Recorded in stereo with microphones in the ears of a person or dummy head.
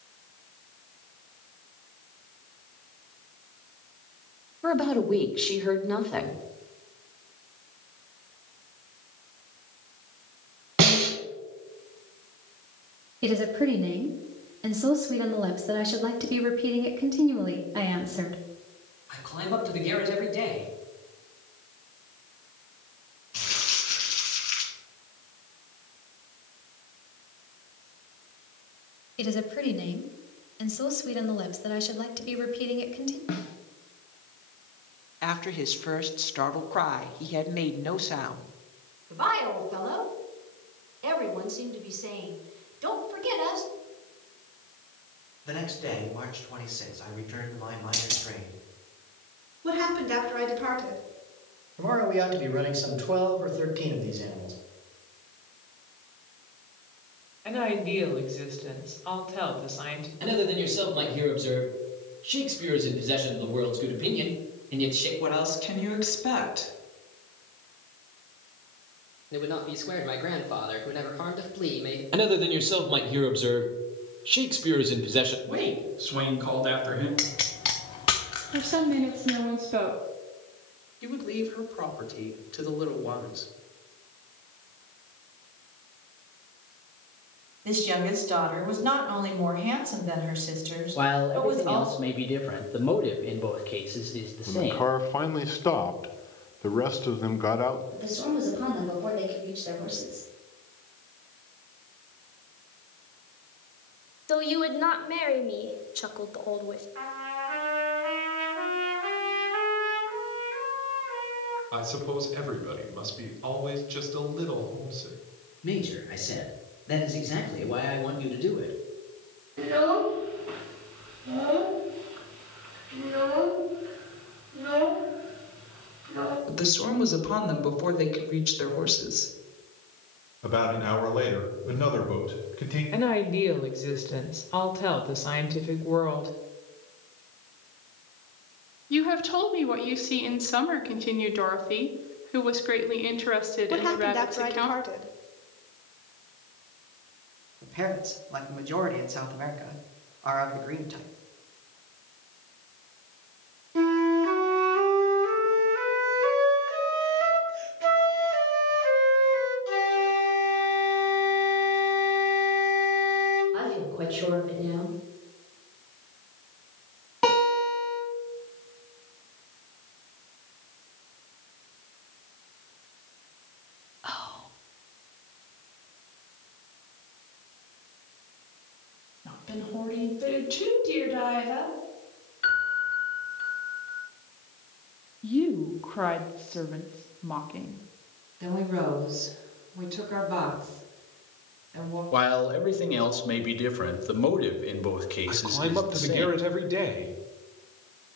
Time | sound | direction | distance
4.6 | a woman speaking | 5° left (ahead or behind) | 0.9 m
10.8 | a snare drum | 70° right (ahead or behind) | 2 m
13.2 | a woman speaking | 15° right (ahead or behind) | 0.8 m
19.1 | a man speaking | 75° left (ahead or behind) | 2.5 m
23.3 | crumpling | 45° left (ahead or behind) | 3 m
29.2 | a woman speaking | 75° left (ahead or behind) | 1.3 m
33.3 | a snare drum | 50° left (ahead or behind) | 0.8 m
35.2 | a woman speaking | 55° left (ahead or behind) | 0.7 m
39.1 | a woman speaking | 75° right (ahead or behind) | 1.7 m
45.5 | a man speaking | 25° left (ahead or behind) | 4 m
47.9 | a dropped coin | 30° right (ahead or behind) | 2.5 m
49.6 | a woman speaking | 55° right (ahead or behind) | 4 m
51.8 | a man speaking | 60° right (ahead or behind) | 2 m
57.5 | a woman speaking | 5° left (ahead or behind) | 2 m
60.2 | a man speaking | 40° right (ahead or behind) | 3 m
65.2 | a woman speaking | 65° left (ahead or behind) | 3 m
69.3 | a man speaking | 70° left (ahead or behind) | 1.0 m
72.1 | a man speaking | 25° right (ahead or behind) | 0.8 m
75.5 | a man speaking | 70° right (ahead or behind) | 4 m
77.2 | a pop | 25° left (ahead or behind) | 0.6 m
78.5 | a woman speaking | 40° right (ahead or behind) | 0.6 m
81.0 | a woman speaking | 75° left (ahead or behind) | 1.8 m
87.7 | a woman speaking | 45° right (ahead or behind) | 1.7 m
91.0 | a man speaking | 10° left (ahead or behind) | 0.7 m
94.5 | a man speaking | 15° left (ahead or behind) | 0.6 m
97.9 | a woman speaking | 20° right (ahead or behind) | 1.9 m
104.3 | a woman speaking | 45° left (ahead or behind) | 0.8 m
107.0 | a trumpet | 55° right (ahead or behind) | 2.5 m
111.7 | a man speaking | 70° right (ahead or behind) | 2 m
115.6 | a man speaking | 60° left (ahead or behind) | 1.4 m
119.6 | a child speaking | 65° right (ahead or behind) | 2.5 m
126.5 | a woman speaking | 70° left (ahead or behind) | 1.8 m
130.4 | a man speaking | 75° left (ahead or behind) | 1.0 m
132.9 | a woman speaking | 20° left (ahead or behind) | 0.6 m
138.9 | a woman speaking | 50° left (ahead or behind) | 0.9 m
143.7 | a woman speaking | 20° left (ahead or behind) | 0.7 m
147.6 | a man speaking | 55° right (ahead or behind) | 1.2 m
153.8 | a flute | 55° right (ahead or behind) | 0.9 m
159.7 | a flute | 60° left (ahead or behind) | 3 m
163.5 | a woman speaking | 65° right (ahead or behind) | 4 m
167.2 | a guitar | centre (ahead or behind) | 3 m
174.0 | whispering | 5° right (ahead or behind) | 0.7 m
179.2 | a woman speaking | 20° left (ahead or behind) | 1.9 m
182.4 | a piano | 30° left (ahead or behind) | 1.9 m
185.2 | a woman speaking | 10° left (ahead or behind) | 0.5 m
188.4 | a woman speaking | 55° right (ahead or behind) | 3.5 m
192.1 | a man speaking | 70° left (ahead or behind) | 1.0 m
195.3 | a man speaking | 15° right (ahead or behind) | 0.7 m